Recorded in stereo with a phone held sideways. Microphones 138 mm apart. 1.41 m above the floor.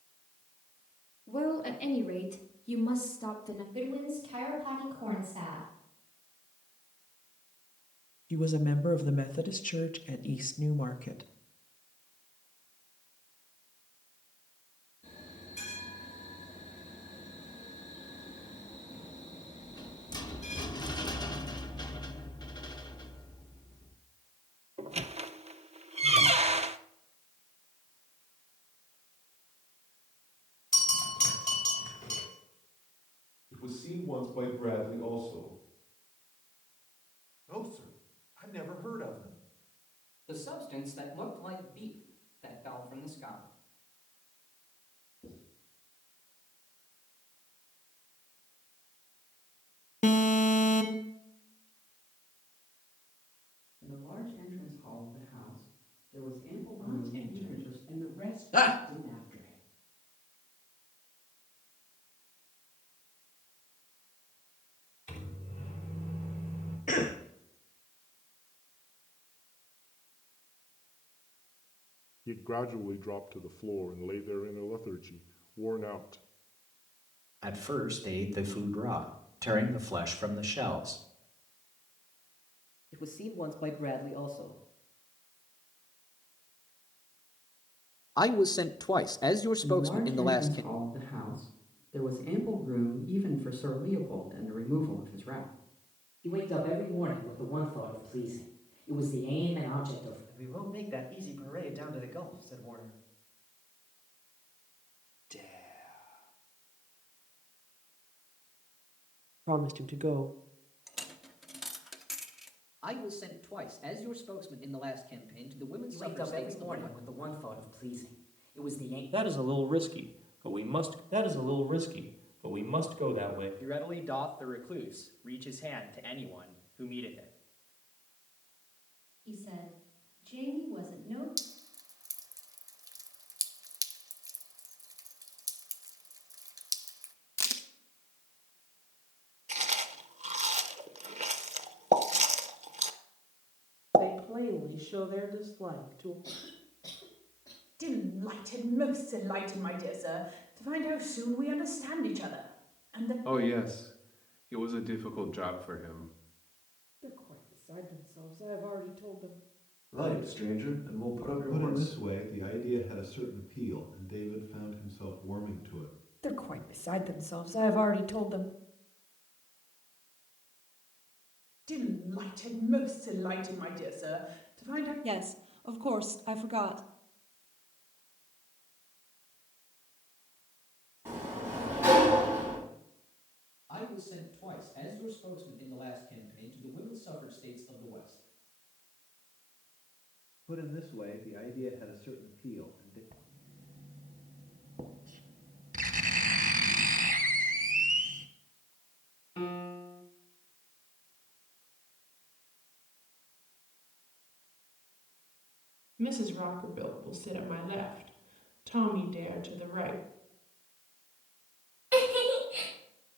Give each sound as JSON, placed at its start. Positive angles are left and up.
{"t": 1.3, "sound": "a woman speaking", "side_deg": 85, "distance_m": 2.5}
{"t": 3.7, "sound": "a woman speaking", "side_deg": -45, "distance_m": 4.5}
{"t": 8.3, "sound": "a woman speaking", "side_deg": 80, "distance_m": 1.0}
{"t": 15.0, "sound": "a bell", "side_deg": 60, "distance_m": 4.0}
{"t": 19.6, "sound": "a rattle", "side_deg": 30, "distance_m": 0.7}
{"t": 24.8, "sound": "a squeak", "side_deg": -50, "distance_m": 0.5}
{"t": 30.7, "sound": "a bell", "side_deg": 75, "distance_m": 4.5}
{"t": 33.5, "sound": "a man speaking", "side_deg": 65, "distance_m": 3.5}
{"t": 37.5, "sound": "a man speaking", "side_deg": 10, "distance_m": 3.0}
{"t": 40.3, "sound": "a man speaking", "side_deg": 70, "distance_m": 4.0}
{"t": 45.2, "sound": "writing", "side_deg": 70, "distance_m": 6.5}
{"t": 50.0, "sound": "an alarm", "side_deg": 60, "distance_m": 1.0}
{"t": 53.8, "sound": "a man speaking", "side_deg": 75, "distance_m": 6.5}
{"t": 56.8, "sound": "a woman speaking", "side_deg": 15, "distance_m": 6.5}
{"t": 58.5, "sound": "a shout", "side_deg": 80, "distance_m": 0.9}
{"t": 65.1, "sound": "a microwave", "side_deg": 80, "distance_m": 3.0}
{"t": 66.9, "sound": "a cough", "side_deg": 70, "distance_m": 0.7}
{"t": 72.3, "sound": "a man speaking", "side_deg": 30, "distance_m": 0.5}
{"t": 77.4, "sound": "a man speaking", "side_deg": -25, "distance_m": 1.7}
{"t": 82.9, "sound": "a man speaking", "side_deg": 75, "distance_m": 1.0}
{"t": 88.2, "sound": "a man speaking", "side_deg": 30, "distance_m": 0.5}
{"t": 89.6, "sound": "a man speaking", "side_deg": 15, "distance_m": 4.0}
{"t": 96.2, "sound": "a man speaking", "side_deg": 80, "distance_m": 3.0}
{"t": 100.3, "sound": "a man speaking", "side_deg": 10, "distance_m": 3.0}
{"t": 105.3, "sound": "whispering", "side_deg": 70, "distance_m": 1.6}
{"t": 109.5, "sound": "a woman speaking", "side_deg": -65, "distance_m": 0.7}
{"t": 110.9, "sound": "a dropped coin", "side_deg": -5, "distance_m": 1.0}
{"t": 112.8, "sound": "a man speaking", "side_deg": -10, "distance_m": 1.8}
{"t": 115.9, "sound": "a man speaking", "side_deg": 15, "distance_m": 3.0}
{"t": 119.1, "sound": "a man speaking", "side_deg": -40, "distance_m": 1.2}
{"t": 121.1, "sound": "a man speaking", "side_deg": -60, "distance_m": 1.6}
{"t": 123.6, "sound": "a man speaking", "side_deg": 15, "distance_m": 1.5}
{"t": 129.2, "sound": "a woman speaking", "side_deg": -45, "distance_m": 4.0}
{"t": 131.4, "sound": "dripping", "side_deg": -25, "distance_m": 0.5}
{"t": 137.4, "sound": "a crack", "side_deg": 20, "distance_m": 1.1}
{"t": 139.5, "sound": "chewing", "side_deg": -60, "distance_m": 0.6}
{"t": 141.9, "sound": "a pop", "side_deg": -65, "distance_m": 0.8}
{"t": 144.0, "sound": "a woman speaking", "side_deg": -25, "distance_m": 1.6}
{"t": 146.2, "sound": "a cough", "side_deg": 25, "distance_m": 4.0}
{"t": 147.8, "sound": "a woman speaking", "side_deg": -20, "distance_m": 3.0}
{"t": 153.2, "sound": "a man speaking", "side_deg": 5, "distance_m": 1.5}
{"t": 157.0, "sound": "a woman speaking", "side_deg": -45, "distance_m": 1.6}
{"t": 159.9, "sound": "a man speaking", "side_deg": 20, "distance_m": 4.5}
{"t": 161.5, "sound": "a man speaking", "side_deg": 65, "distance_m": 3.5}
{"t": 166.2, "sound": "a woman speaking", "side_deg": 50, "distance_m": 1.5}
{"t": 171.7, "sound": "a woman speaking", "side_deg": -30, "distance_m": 3.5}
{"t": 175.0, "sound": "a woman speaking", "side_deg": -50, "distance_m": 0.9}
{"t": 181.1, "sound": "a sliding door", "side_deg": -20, "distance_m": 5.5}
{"t": 183.7, "sound": "a man speaking", "side_deg": 65, "distance_m": 4.0}
{"t": 190.5, "sound": "a man speaking", "side_deg": 80, "distance_m": 1.2}
{"t": 193.1, "sound": "writing", "side_deg": -85, "distance_m": 1.2}
{"t": 199.4, "sound": "a piano", "side_deg": 45, "distance_m": 1.7}
{"t": 206.0, "sound": "a woman speaking", "side_deg": -70, "distance_m": 2.5}
{"t": 211.9, "sound": "a giggle", "side_deg": -15, "distance_m": 5.0}